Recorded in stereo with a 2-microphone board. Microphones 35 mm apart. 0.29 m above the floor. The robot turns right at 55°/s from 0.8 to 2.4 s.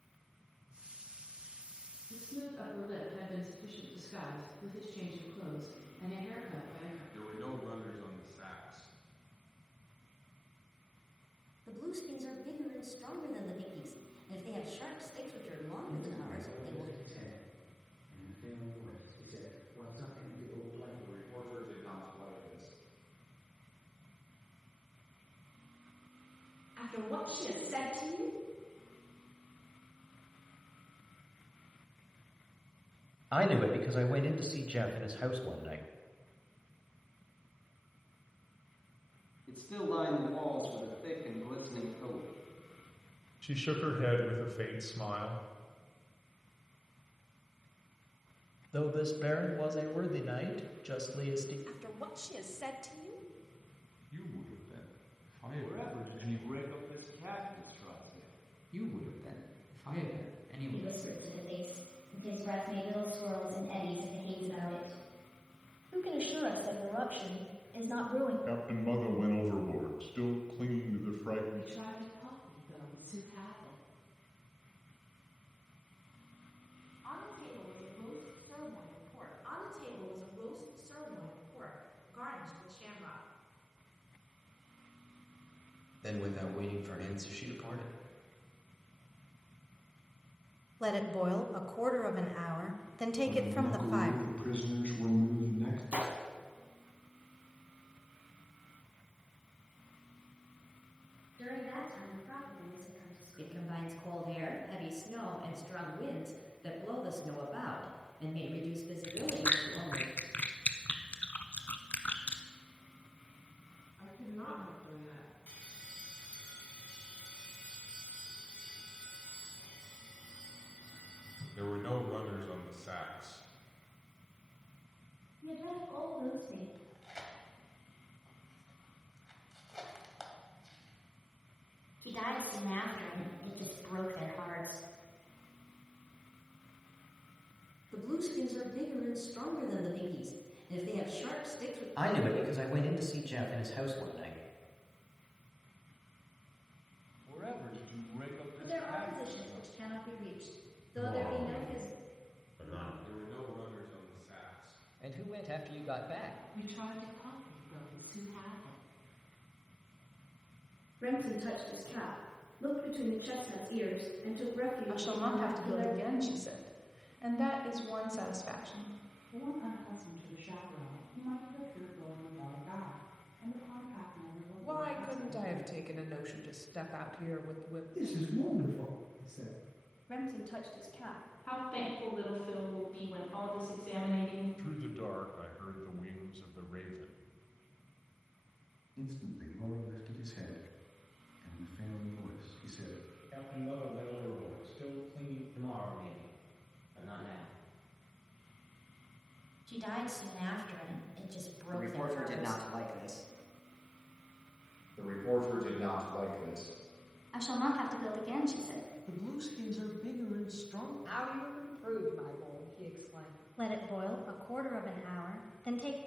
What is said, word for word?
His smooth upper lip had been sufficient disguise with his change of clothes and a haircut by a... There were no runners on the sacks. The blueskins are bigger and stronger than the Dickies, and if they have sharp sticks which are longer than ours, they will... And the family voice, he said, what's up in the old life? The reporter did not follow this. After what she has said to you? I knew it because I went in to see Jeff in his house one night. It still lined the walls with a thick and glistening coat. She shook her head with a faint smile. Though this baron was a worthy knight, justly esteemed. After what she has said to you? You would have been. If I had Wherever did you break up this cat that trot there? You would have been. If I had heard anyone. He whispered to the face. His breath made little swirls and eddies in the haze about it. Who can assure us that corruption is not ruin? Captain Mother went overboard, still clinging to the frightened. We tried to talk with those who happened. On the table was a roast sirloin of pork. On the table was a roast sirloin of pork, garnished with shamrock. Then, without waiting for an answer, she departed. Let it boil a quarter of an hour, then take it from the fire. The prisoners were moved next. During that time, probably was a country. It combines cold air, heavy snow, and strong winds that blow the snow about and may reduce visibility to only. I could not have done that. There were no runners on the sacks. You left all those things. He died soon after, and it just broke their hearts. The blueskins are bigger and stronger than the Dickies, and if they have sharp sticks... With I knew it because I went in to see Jeff in his house one night. Wherever did you break up this There are positions which cannot be reached. Though there be no business. There were no runners on the sacks. And who went after you got back? We tried to copy those who happened. Remsen touched his cap, looked between the chestnut's ears, and took refuge. I shall not have to go again, she said. And that is one satisfaction. For one unaccustomed to the chaperone, you might have preferred going without a guide, and the compact never was. Why couldn't I have taken a notion to step out here with with? This is wonderful, he said. Remsen touched his cap. How thankful little Phil will be when all this examining. Through the dark, I heard the wings of the raven. Instantly, Laura lifted his head, and in a failing voice, he said, Captain Mother went overboard, still clinging. Tomorrow, maybe, but not now. She died soon after, and it just broke. The reporter did not like this. The reporter did not like this. I shall not have to go again, she said. The blueskins are bigger and stronger. How you improved, my boy, he exclaimed. Let it boil a quarter of an hour, then take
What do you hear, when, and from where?
2.1 s a woman speaking: centre (ahead or behind), 3.5 m; by 7.0 s 15° left (ahead or behind), 3.5 m
7.1 s a man speaking: 25° right (ahead or behind), 2.5 m
11.7 s a woman speaking: centre (ahead or behind), 2.5 m
15.9 s a man speaking: 50° right (ahead or behind), 5 m
21.0 s a man speaking: 15° right (ahead or behind), 2.5 m
26.8 s a woman speaking: 40° right (ahead or behind), 4.5 m
33.3 s a man speaking: 35° right (ahead or behind), 1.0 m
39.5 s a man speaking: 35° left (ahead or behind), 2.5 m
43.4 s a man speaking: 15° left (ahead or behind), 0.9 m
48.7 s a man speaking: 25° left (ahead or behind), 1.1 m
51.7 s a woman speaking: 5° right (ahead or behind), 0.9 m
54.1 s a man speaking: 25° right (ahead or behind), 2 m
55.6 s a man speaking: 65° right (ahead or behind), 1.9 m
58.7 s a man speaking: 10° left (ahead or behind), 2 m
60.7 s a woman speaking: 55° right (ahead or behind), 3 m
65.9 s a woman speaking: 45° right (ahead or behind), 1.6 m
68.5 s a man speaking: 25° left (ahead or behind), 1.1 m
71.5 s a woman speaking: 50° right (ahead or behind), 4.5 m
77.0 s a woman speaking: 35° left (ahead or behind), 2.5 m
79.4 s a woman speaking: 20° right (ahead or behind), 3.5 m
86.0 s a man speaking: 20° right (ahead or behind), 1.6 m
90.8 s a woman speaking: 5° right (ahead or behind), 0.9 m
93.3 s a man speaking: 35° left (ahead or behind), 2.5 m
95.9 s a gunshot: 45° right (ahead or behind), 0.9 m
101.4 s a woman speaking: 60° right (ahead or behind), 4.5 m
103.4 s a woman speaking: 5° right (ahead or behind), 3 m
109.0 s chewing: 50° left (ahead or behind), 0.6 m
114.0 s a woman speaking: 50° left (ahead or behind), 3.5 m
115.5 s a bell: 40° left (ahead or behind), 1.8 m
121.5 s a man speaking: 5° right (ahead or behind), 1.2 m
125.4 s a woman speaking: 65° right (ahead or behind), 2.5 m
126.8 s tearing paper: centre (ahead or behind), 1.3 m
132.0 s a woman speaking: 50° left (ahead or behind), 2 m
137.9 s a woman speaking: 10° right (ahead or behind), 3 m
142.0 s a man speaking: 10° right (ahead or behind), 2.0 m
147.3 s a man speaking: 35° right (ahead or behind), 1.2 m
148.6 s a woman speaking: 20° left (ahead or behind), 3.5 m
151.0 s a man speaking: 15° right (ahead or behind), 3 m
153.0 s a man speaking: 10° right (ahead or behind), 3.5 m
155.0 s a man speaking: 25° right (ahead or behind), 0.9 m
156.5 s a woman speaking: 50° right (ahead or behind), 2.5 m
161.0 s a woman speaking: 55° right (ahead or behind), 4 m
164.9 s a woman speaking: 20° right (ahead or behind), 1.0 m
169.3 s a woman speaking: 60° right (ahead or behind), 4 m
174.6 s a woman speaking: centre (ahead or behind), 1.0 m
177.9 s a man speaking: 20° right (ahead or behind), 4.5 m
180.1 s a woman speaking: 25° left (ahead or behind), 1.9 m
181.4 s a woman speaking: 40° left (ahead or behind), 3 m
184.6 s a man speaking: 25° left (ahead or behind), 0.9 m
189.0 s a man speaking: 20° left (ahead or behind), 2 m
193.3 s a man speaking: 20° right (ahead or behind), 4.5 m
195.5 s a man speaking: 40° right (ahead or behind), 5 m
199.7 s a woman speaking: 10° right (ahead or behind), 2 m
201.7 s a man speaking: 5° right (ahead or behind), 1.7 m
205.0 s a man speaking: 15° left (ahead or behind), 4.5 m
207.3 s a woman speaking: 20° right (ahead or behind), 2.0 m
209.1 s a woman speaking: 15° right (ahead or behind), 1.6 m
211.1 s a woman speaking: 25° right (ahead or behind), 1.6 m
213.6 s a woman speaking: 35° left (ahead or behind), 1.2 m